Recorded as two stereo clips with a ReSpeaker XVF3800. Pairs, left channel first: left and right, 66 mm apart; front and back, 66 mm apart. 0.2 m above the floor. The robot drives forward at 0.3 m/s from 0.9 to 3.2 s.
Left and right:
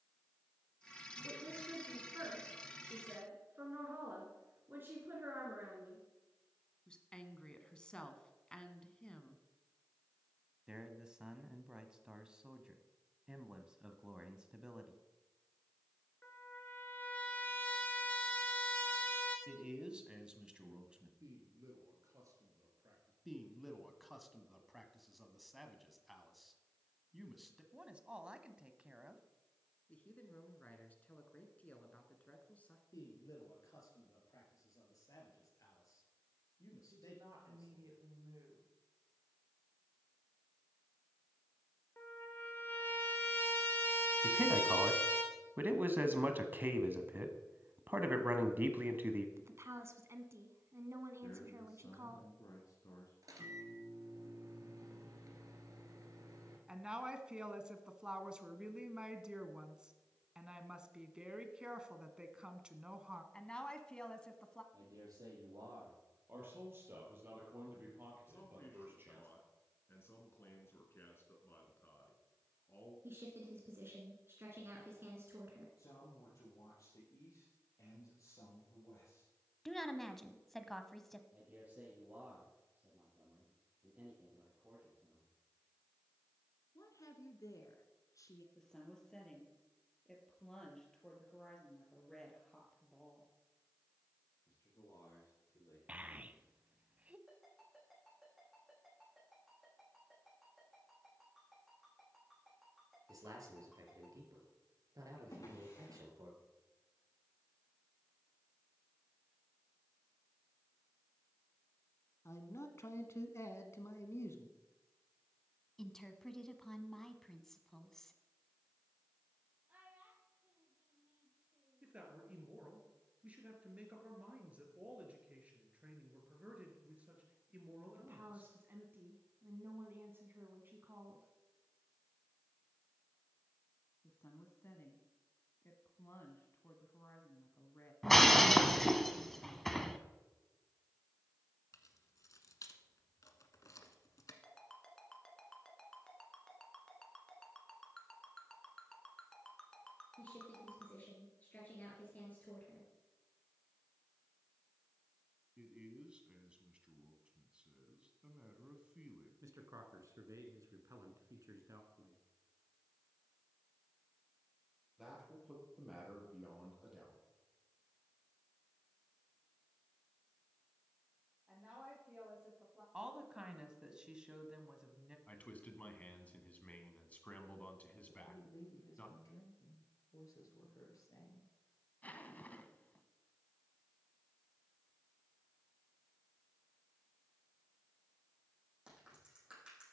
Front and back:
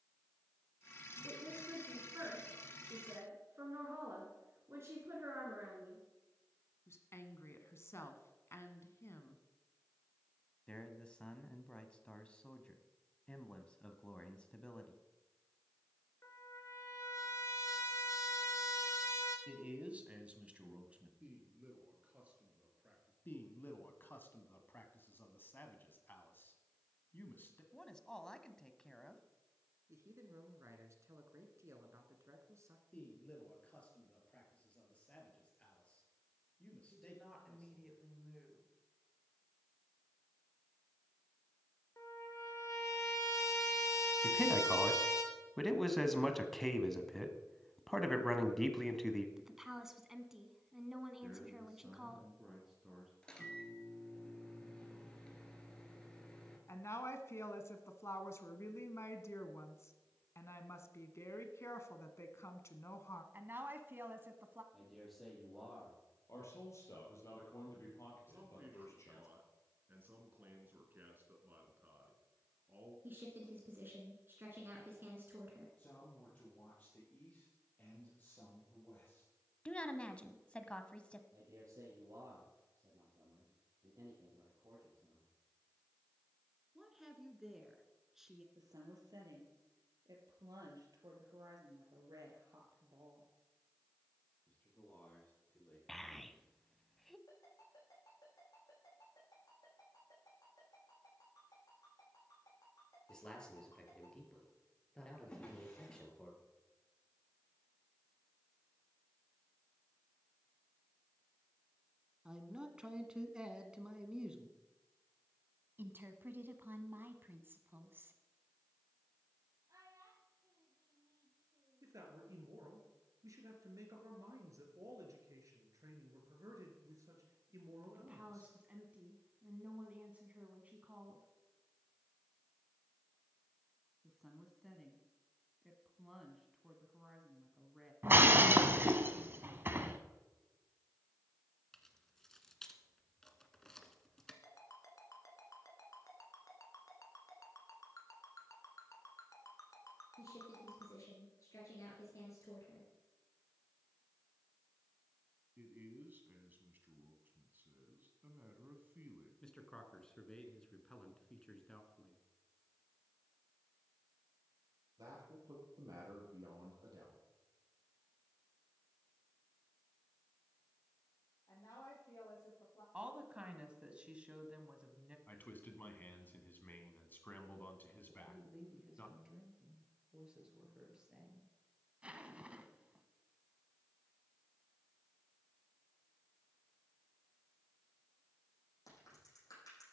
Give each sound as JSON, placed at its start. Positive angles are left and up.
{"t": 1.2, "sound": "a woman speaking", "azimuth_deg": -130, "distance_m": 3.0}
{"t": 6.9, "sound": "a woman speaking", "azimuth_deg": 20, "distance_m": 1.4}
{"t": 10.7, "sound": "a man speaking", "azimuth_deg": -40, "distance_m": 1.0}
{"t": 16.2, "sound": "a trumpet", "azimuth_deg": 30, "distance_m": 2.5}
{"t": 19.5, "sound": "a man speaking", "azimuth_deg": -145, "distance_m": 1.6}
{"t": 21.2, "sound": "a man speaking", "azimuth_deg": -115, "distance_m": 3.5}
{"t": 23.2, "sound": "a man speaking", "azimuth_deg": 0, "distance_m": 1.6}
{"t": 27.7, "sound": "a man speaking", "azimuth_deg": -60, "distance_m": 1.0}
{"t": 29.9, "sound": "a man speaking", "azimuth_deg": 150, "distance_m": 2.0}
{"t": 32.9, "sound": "a man speaking", "azimuth_deg": 70, "distance_m": 4.0}
{"t": 36.9, "sound": "a woman speaking", "azimuth_deg": -90, "distance_m": 4.0}
{"t": 42.0, "sound": "a trumpet", "azimuth_deg": 35, "distance_m": 2.0}
{"t": 44.2, "sound": "a man speaking", "azimuth_deg": -85, "distance_m": 1.4}
{"t": 49.4, "sound": "a woman speaking", "azimuth_deg": -100, "distance_m": 1.4}
{"t": 51.2, "sound": "a man speaking", "azimuth_deg": 95, "distance_m": 2.5}
{"t": 53.2, "sound": "a microwave", "azimuth_deg": -75, "distance_m": 2.5}
{"t": 56.7, "sound": "a woman speaking", "azimuth_deg": -20, "distance_m": 1.4}
{"t": 63.3, "sound": "a woman speaking", "azimuth_deg": 155, "distance_m": 1.3}
{"t": 64.7, "sound": "a man speaking", "azimuth_deg": -90, "distance_m": 7.5}
{"t": 66.3, "sound": "a man speaking", "azimuth_deg": -40, "distance_m": 5.0}
{"t": 68.3, "sound": "a man speaking", "azimuth_deg": 130, "distance_m": 2.5}
{"t": 73.0, "sound": "a woman speaking", "azimuth_deg": -130, "distance_m": 2.5}
{"t": 75.8, "sound": "a man speaking", "azimuth_deg": 65, "distance_m": 5.0}
{"t": 79.7, "sound": "a woman speaking", "azimuth_deg": 10, "distance_m": 1.0}
{"t": 81.3, "sound": "a man speaking", "azimuth_deg": -155, "distance_m": 5.0}
{"t": 86.8, "sound": "a woman speaking", "azimuth_deg": 95, "distance_m": 1.9}
{"t": 88.5, "sound": "a woman speaking", "azimuth_deg": 170, "distance_m": 4.0}
{"t": 94.5, "sound": "a man speaking", "azimuth_deg": 65, "distance_m": 7.0}
{"t": 95.9, "sound": "a child speaking", "azimuth_deg": -80, "distance_m": 0.7}
{"t": 97.3, "sound": "a ringtone", "azimuth_deg": 0, "distance_m": 8.0}
{"t": 103.1, "sound": "a man speaking", "azimuth_deg": -75, "distance_m": 4.5}
{"t": 105.3, "sound": "a drawer", "azimuth_deg": 70, "distance_m": 7.0}
{"t": 112.2, "sound": "a man speaking", "azimuth_deg": 105, "distance_m": 1.6}
{"t": 115.8, "sound": "a woman speaking", "azimuth_deg": 170, "distance_m": 1.3}
{"t": 119.7, "sound": "a child speaking", "azimuth_deg": -150, "distance_m": 3.5}
{"t": 121.8, "sound": "a man speaking", "azimuth_deg": -160, "distance_m": 3.5}
{"t": 127.8, "sound": "a woman speaking", "azimuth_deg": -125, "distance_m": 1.4}
{"t": 134.0, "sound": "a woman speaking", "azimuth_deg": 90, "distance_m": 1.4}
{"t": 138.0, "sound": "breaking glass", "azimuth_deg": 175, "distance_m": 1.0}
{"t": 141.7, "sound": "keys jangling", "azimuth_deg": 80, "distance_m": 1.4}
{"t": 144.4, "sound": "a ringtone", "azimuth_deg": 15, "distance_m": 2.0}
{"t": 150.2, "sound": "a woman speaking", "azimuth_deg": 25, "distance_m": 3.0}
{"t": 155.6, "sound": "a man speaking", "azimuth_deg": -150, "distance_m": 1.5}
{"t": 159.4, "sound": "a man speaking", "azimuth_deg": -75, "distance_m": 2.0}
{"t": 165.0, "sound": "a man speaking", "azimuth_deg": -175, "distance_m": 5.5}
{"t": 171.5, "sound": "a woman speaking", "azimuth_deg": -20, "distance_m": 6.5}
{"t": 172.9, "sound": "a woman speaking", "azimuth_deg": -145, "distance_m": 1.6}
{"t": 175.3, "sound": "a man speaking", "azimuth_deg": 35, "distance_m": 1.8}
{"t": 178.1, "sound": "a woman speaking", "azimuth_deg": 105, "distance_m": 4.0}
{"t": 182.0, "sound": "a zipper", "azimuth_deg": 125, "distance_m": 1.0}
{"t": 188.9, "sound": "a crack", "azimuth_deg": -15, "distance_m": 8.0}